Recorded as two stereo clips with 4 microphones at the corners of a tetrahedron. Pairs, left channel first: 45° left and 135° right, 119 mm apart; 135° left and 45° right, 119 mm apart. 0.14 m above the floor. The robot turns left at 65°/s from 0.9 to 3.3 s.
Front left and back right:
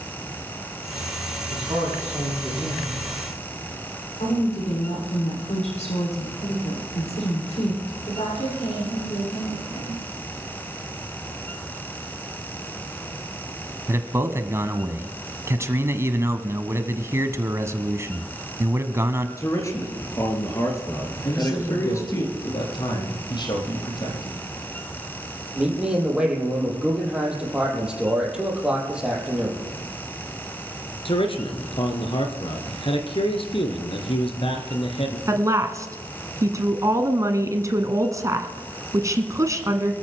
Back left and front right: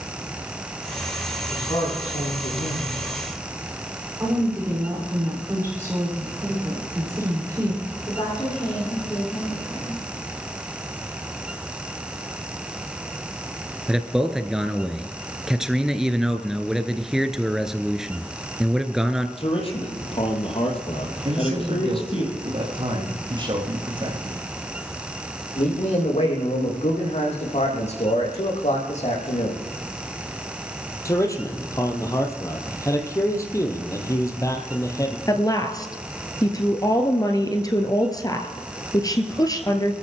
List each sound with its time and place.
1.5 s a man speaking: 170° right, 8.5 m; by 3.1 s 85° left, 8.5 m
4.2 s a woman speaking: 25° left, 8 m
8.1 s a woman speaking: 80° left, 8.5 m
13.9 s a man speaking: 125° right, 1.1 m
19.4 s a man speaking: 105° left, 3.5 m
21.2 s a man speaking: 5° right, 5.5 m
25.6 s a man speaking: 145° left, 5 m
31.1 s a man speaking: 75° left, 2.5 m
35.3 s a woman speaking: 175° left, 1.5 m